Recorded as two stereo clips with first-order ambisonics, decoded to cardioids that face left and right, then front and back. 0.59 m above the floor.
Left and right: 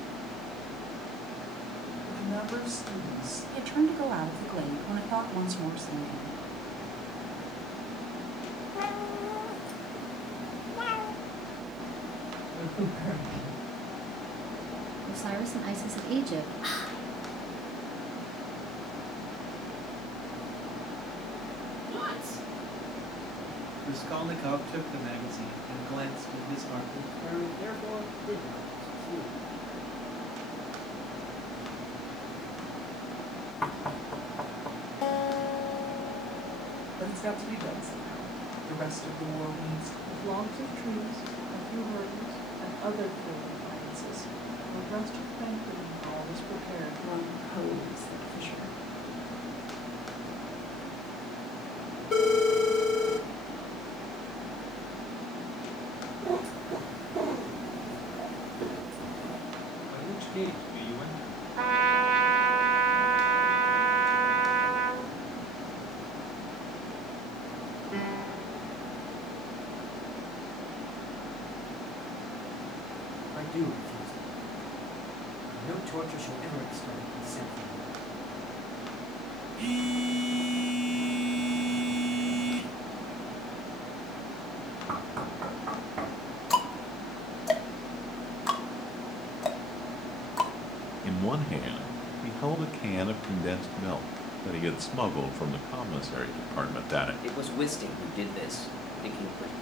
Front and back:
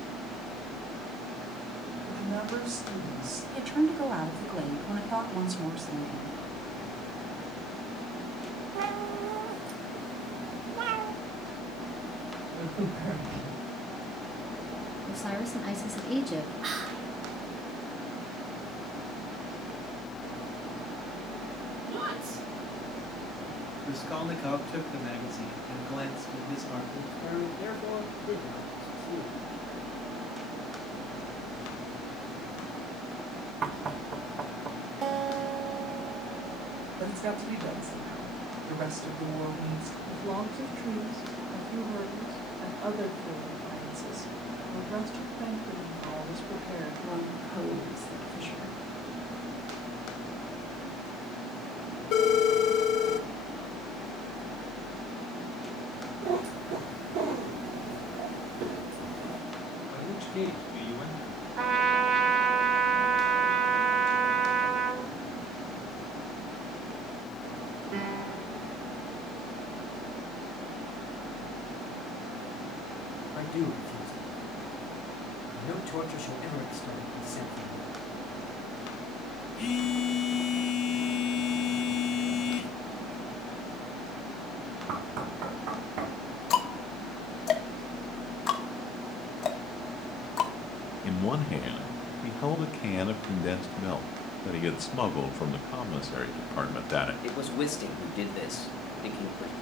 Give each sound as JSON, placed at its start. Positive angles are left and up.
{"t": 2.1, "sound": "a woman speaking", "azimuth_deg": 170, "distance_m": 3.5}
{"t": 3.5, "sound": "a woman speaking", "azimuth_deg": -115, "distance_m": 1.2}
{"t": 8.8, "sound": "a cat meowing", "azimuth_deg": 155, "distance_m": 0.7}
{"t": 12.5, "sound": "a crack", "azimuth_deg": -170, "distance_m": 4.5}
{"t": 15.1, "sound": "a woman speaking", "azimuth_deg": -100, "distance_m": 0.7}
{"t": 16.6, "sound": "whispering", "azimuth_deg": 155, "distance_m": 0.9}
{"t": 21.9, "sound": "a woman speaking", "azimuth_deg": -155, "distance_m": 4.0}
{"t": 23.9, "sound": "a man speaking", "azimuth_deg": -80, "distance_m": 1.3}
{"t": 26.9, "sound": "a man speaking", "azimuth_deg": 20, "distance_m": 1.9}
{"t": 33.6, "sound": "knocking", "azimuth_deg": 170, "distance_m": 0.7}
{"t": 35.0, "sound": "a guitar", "azimuth_deg": 125, "distance_m": 0.6}
{"t": 37.0, "sound": "a woman speaking", "azimuth_deg": 170, "distance_m": 4.0}
{"t": 40.0, "sound": "a woman speaking", "azimuth_deg": -130, "distance_m": 1.5}
{"t": 47.0, "sound": "a woman speaking", "azimuth_deg": 85, "distance_m": 2.0}
{"t": 52.1, "sound": "a phone ringing", "azimuth_deg": 30, "distance_m": 1.7}
{"t": 56.2, "sound": "a cat meowing", "azimuth_deg": -160, "distance_m": 5.5}
{"t": 59.9, "sound": "a man speaking", "azimuth_deg": 50, "distance_m": 3.0}
{"t": 61.6, "sound": "a trumpet", "azimuth_deg": -125, "distance_m": 1.3}
{"t": 67.9, "sound": "a piano", "azimuth_deg": -175, "distance_m": 4.5}
{"t": 73.3, "sound": "a man speaking", "azimuth_deg": 5, "distance_m": 2.5}
{"t": 79.6, "sound": "a phone buzzing", "azimuth_deg": -35, "distance_m": 1.2}
{"t": 84.9, "sound": "knocking", "azimuth_deg": -160, "distance_m": 2.5}
{"t": 86.5, "sound": "ticking", "azimuth_deg": 25, "distance_m": 0.8}
{"t": 91.0, "sound": "a man speaking", "azimuth_deg": 15, "distance_m": 0.6}
{"t": 97.2, "sound": "a man speaking", "azimuth_deg": 25, "distance_m": 1.1}